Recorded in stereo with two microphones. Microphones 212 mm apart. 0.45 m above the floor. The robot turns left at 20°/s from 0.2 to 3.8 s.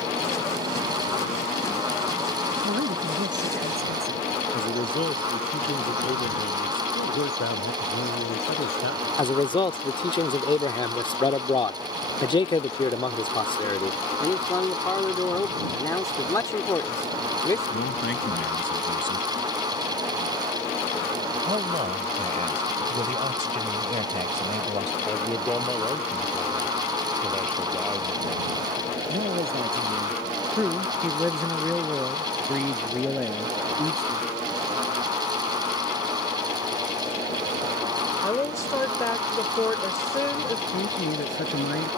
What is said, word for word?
I wonder if this is expensive. As a result of the teachings of Abraham, As a result, the teachings of Abraham were spread abroad, and Jacob appeared among his posterity. Then he flung the parlor door open and announced with much importance, With me? No, thank you, ma'am, said Joseph. How long, I asked, will the oxygen and air tax enable us to have lived all my life in the parlor, till I shall die in the world? Nor was that to me. True, he lives in a real world, breathes real air, eats I will start back to the fort as soon as... It seems to me that such a mind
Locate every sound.
2.6 s a woman speaking: 70° right (ahead or behind); by 4.2 s 50° right (ahead or behind)
4.5 s a man speaking: 40° left (ahead or behind)
7.0 s a man speaking: 85° left
9.2 s a man speaking: 20° left (ahead or behind)
14.2 s a man speaking: 15° left (ahead or behind)
17.7 s a man speaking: 65° left (ahead or behind)
21.5 s a man speaking: 35° right (ahead or behind)
25.1 s a man speaking: 10° left (ahead or behind)
29.1 s a man speaking: 45° right (ahead or behind)
30.6 s a man speaking: centre (ahead or behind)
38.2 s a woman speaking: 15° left (ahead or behind)
40.7 s a man speaking: 60° left (ahead or behind)